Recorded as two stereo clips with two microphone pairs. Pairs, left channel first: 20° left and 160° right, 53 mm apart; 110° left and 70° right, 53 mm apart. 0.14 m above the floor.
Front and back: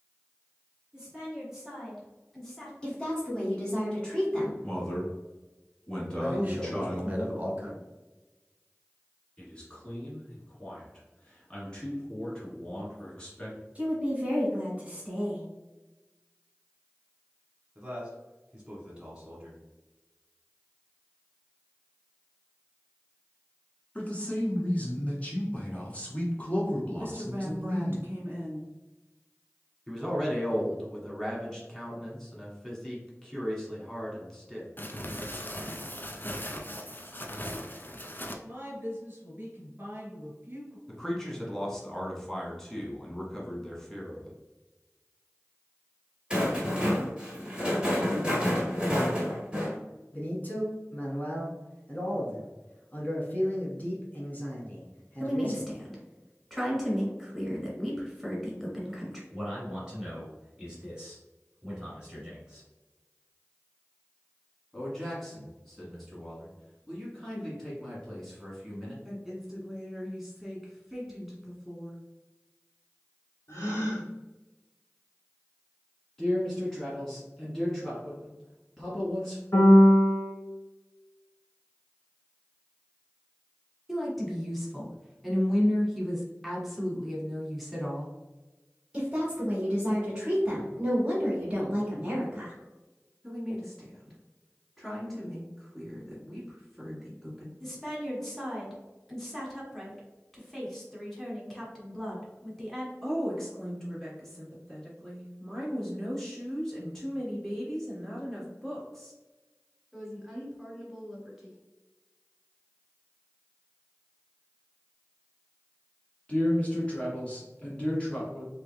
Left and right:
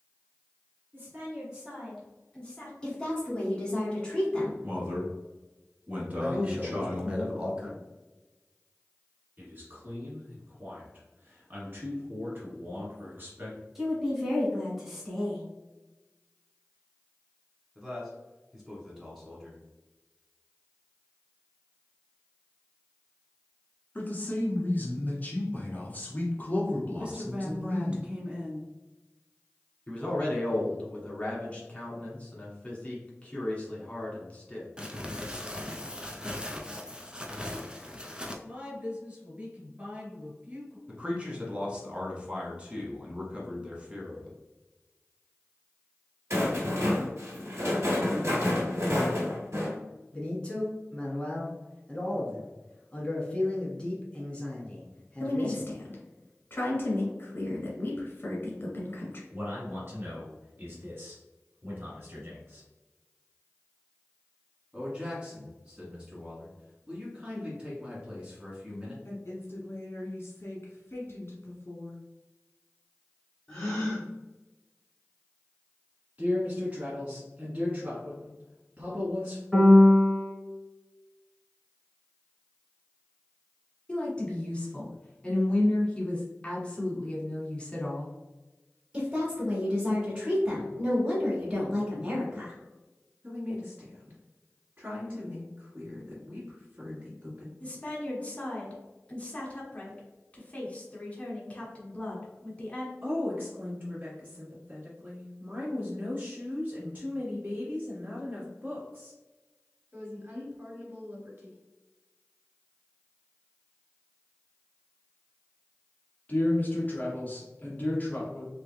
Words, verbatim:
The Spaniards sighed and sat. If that's the way you desire to treat them. Mother, went on the child. Made of ochre. It is clean and quiet. I'm too poor to want or expect. You would be very glad to stay. At last, he spoke to the tall soldier. For the same reason that you bite off sweet clover blossoms. Mister Van Brandt came in. He was already old, with a ravaged countenance and a physique curiously hard and stiff. My business will be confined to a few... The creatures had lost the art of fire, too, and recovered their fear of it. Benito, Manuel, and all of them, under a feeling of deep anxiety, had we may stand, trying to make clear that we preferred the open country. What I want to know is this, went on Mister Jenks. Oh, Jackson, said Mister Waller, will you kindly take my place for a few minutes? An instant later, he sank fainting to the floor. Dear Mister Traddles and dear Trotwood, Papa once... He liked to be useful, and in winter he was absolutely of no use at all. If that's the way you desire to treat them, no wonder you don't like America. Billy made a stand, trying to make clear that we preferred the open... The Spaniard sighed and sat upright to face the returning Captain Blood with the ad... Oh, exclaimed Rebecca sympathetically. Mine was no shoes and too many babies and not enough books. It was an unpardonable liberty. Dear Mister Traddles and dear Trotwood,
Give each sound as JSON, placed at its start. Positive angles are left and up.
{"t": 0.9, "sound": "a woman speaking", "azimuth_deg": -80, "distance_m": 1.7}
{"t": 2.8, "sound": "a woman speaking", "azimuth_deg": 65, "distance_m": 1.6}
{"t": 4.6, "sound": "a man speaking", "azimuth_deg": -45, "distance_m": 1.7}
{"t": 6.2, "sound": "a man speaking", "azimuth_deg": -115, "distance_m": 1.2}
{"t": 9.4, "sound": "a man speaking", "azimuth_deg": -45, "distance_m": 1.7}
{"t": 13.8, "sound": "a woman speaking", "azimuth_deg": -145, "distance_m": 1.8}
{"t": 17.8, "sound": "a man speaking", "azimuth_deg": -140, "distance_m": 1.0}
{"t": 23.9, "sound": "a man speaking", "azimuth_deg": 70, "distance_m": 1.3}
{"t": 27.0, "sound": "a woman speaking", "azimuth_deg": -125, "distance_m": 1.6}
{"t": 29.9, "sound": "a man speaking", "azimuth_deg": 85, "distance_m": 1.3}
{"t": 34.8, "sound": "crumpling", "azimuth_deg": -5, "distance_m": 0.5}
{"t": 38.4, "sound": "a woman speaking", "azimuth_deg": -115, "distance_m": 1.8}
{"t": 40.9, "sound": "a man speaking", "azimuth_deg": -50, "distance_m": 1.1}
{"t": 46.3, "sound": "a rattle", "azimuth_deg": -85, "distance_m": 1.4}
{"t": 50.1, "sound": "a man speaking", "azimuth_deg": 50, "distance_m": 1.4}
{"t": 55.2, "sound": "a woman speaking", "azimuth_deg": 110, "distance_m": 1.5}
{"t": 59.3, "sound": "a man speaking", "azimuth_deg": -85, "distance_m": 1.8}
{"t": 64.7, "sound": "a man speaking", "azimuth_deg": -55, "distance_m": 1.7}
{"t": 69.0, "sound": "a woman speaking", "azimuth_deg": 115, "distance_m": 1.8}
{"t": 73.5, "sound": "a gasp", "azimuth_deg": 35, "distance_m": 1.9}
{"t": 76.2, "sound": "a man speaking", "azimuth_deg": -55, "distance_m": 1.3}
{"t": 79.5, "sound": "a piano", "azimuth_deg": 20, "distance_m": 1.4}
{"t": 83.9, "sound": "a woman speaking", "azimuth_deg": 110, "distance_m": 1.0}
{"t": 88.9, "sound": "a woman speaking", "azimuth_deg": -110, "distance_m": 1.4}
{"t": 93.2, "sound": "a woman speaking", "azimuth_deg": -60, "distance_m": 1.7}
{"t": 97.6, "sound": "a woman speaking", "azimuth_deg": 100, "distance_m": 1.3}
{"t": 103.0, "sound": "a woman speaking", "azimuth_deg": -50, "distance_m": 1.8}
{"t": 109.9, "sound": "a woman speaking", "azimuth_deg": -75, "distance_m": 1.7}
{"t": 116.3, "sound": "a man speaking", "azimuth_deg": 70, "distance_m": 1.6}